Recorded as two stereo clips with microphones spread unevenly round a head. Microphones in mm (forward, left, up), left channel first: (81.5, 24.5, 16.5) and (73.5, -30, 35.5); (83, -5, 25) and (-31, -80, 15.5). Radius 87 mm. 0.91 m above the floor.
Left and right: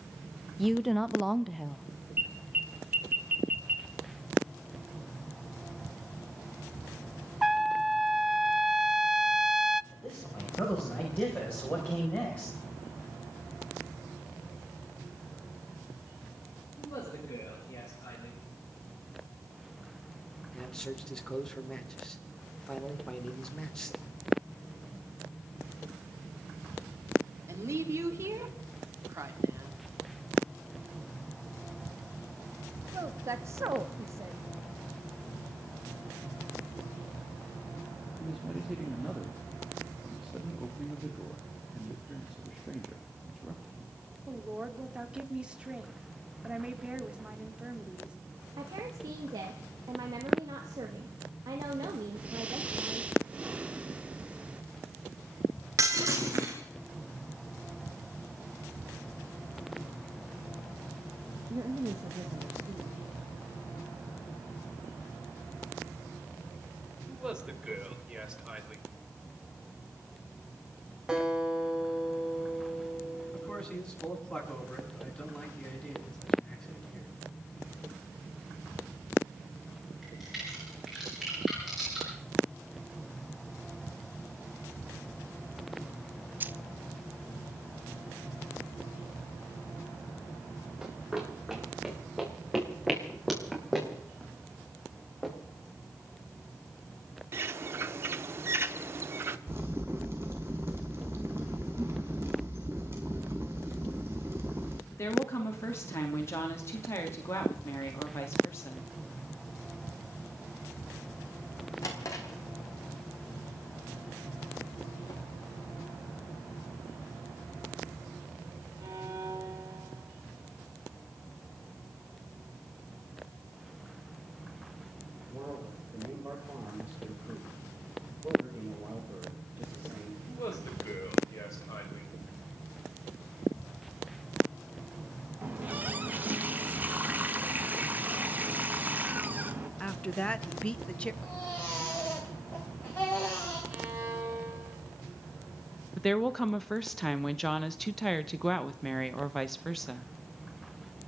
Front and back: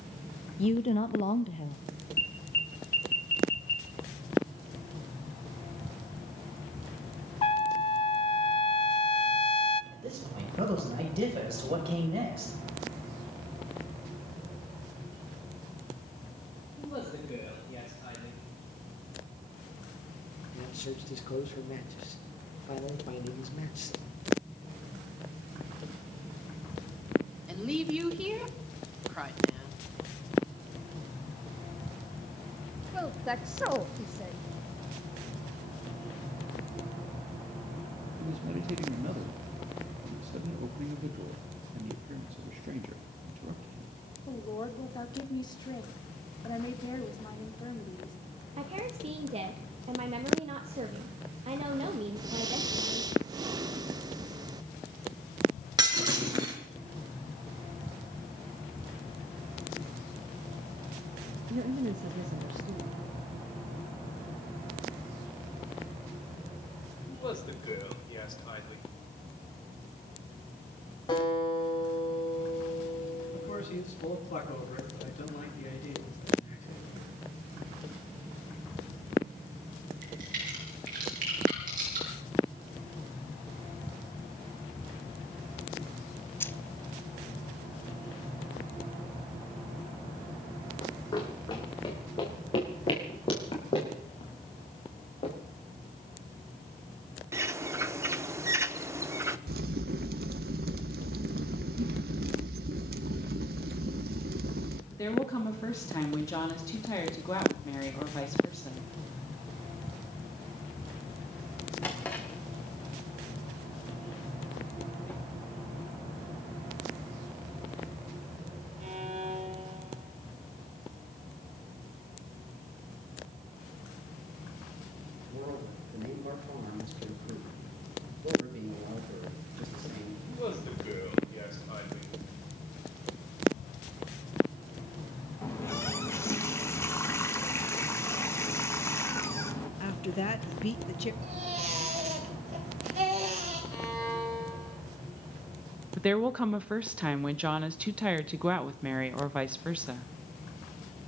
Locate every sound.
0.6 s a woman speaking: straight ahead, 0.5 m
2.2 s an alarm: 40° right, 2.0 m
7.4 s a trumpet: straight ahead, 0.5 m
9.9 s a man speaking: 155° left, 5 m
16.8 s a man speaking: 100° left, 5.5 m
20.5 s a man speaking: 10° left, 3 m
27.5 s a woman speaking: 65° right, 3 m
32.9 s a woman speaking: 65° right, 1.6 m
38.2 s a man speaking: 170° left, 1.2 m
44.3 s a woman speaking: 25° right, 3 m
48.6 s a woman speaking: 115° right, 1.6 m
52.2 s breathing: 100° right, 0.5 m
55.8 s breaking glass: 90° right, 4.5 m
61.5 s a woman speaking: 145° right, 0.9 m
67.1 s a man speaking: 20° right, 4 m
71.1 s a guitar: 20° right, 6 m
73.3 s a man speaking: 10° left, 8 m
80.0 s a crack: 170° left, 7 m
86.4 s keys jangling: 40° right, 0.7 m
90.8 s running footsteps: 25° right, 4 m; by 95.3 s 5° right, 6 m
97.3 s a bird: 75° right, 0.8 m
99.5 s a crack: 170° right, 0.8 m
104.9 s a woman speaking: 105° left, 2.5 m
111.8 s a drawer: 115° left, 1.8 m
118.8 s a violin: 135° right, 1.8 m
125.3 s a man speaking: 170° right, 5 m
130.2 s a man speaking: 95° left, 4 m
135.4 s a running tap: 40° right, 1.0 m
139.8 s a woman speaking: 45° left, 1.0 m
141.2 s a baby crying: 160° left, 2.5 m
143.7 s a violin: 35° right, 9 m
146.0 s a woman speaking: 140° left, 0.7 m